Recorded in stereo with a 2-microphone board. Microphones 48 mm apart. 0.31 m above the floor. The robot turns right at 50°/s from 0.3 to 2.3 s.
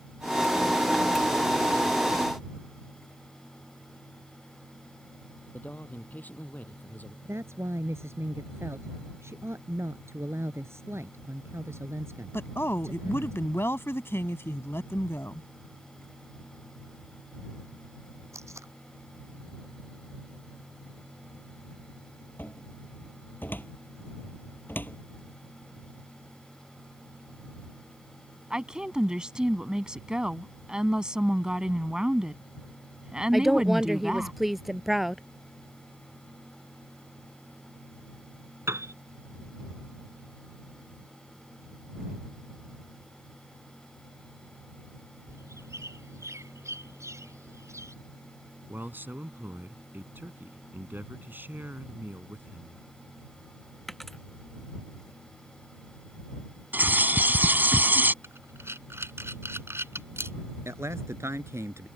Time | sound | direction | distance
5.5 | a man speaking | 35° left (ahead or behind) | ?
7.2 | a woman speaking | 70° right (ahead or behind) | ?
12.3 | a woman speaking | 55° left (ahead or behind) | ?
18.3 | tape being pulled | 85° right | ?
22.4 | a cupboard door | 45° left (ahead or behind) | ?
28.5 | a woman speaking | 20° right (ahead or behind) | ?
33.3 | a woman speaking | 5° right (ahead or behind) | ?
38.7 | a piano | 70° right (ahead or behind) | ?
45.3 | a bird | 80° right | ?
48.7 | a man speaking | 45° right (ahead or behind) | ?
53.9 | a dropped coin | centre (ahead or behind) | ?
56.7 | a bird | 40° right (ahead or behind) | ?
58.2 | breathing | 60° right (ahead or behind) | ?
60.6 | a man speaking | 70° right (ahead or behind) | ?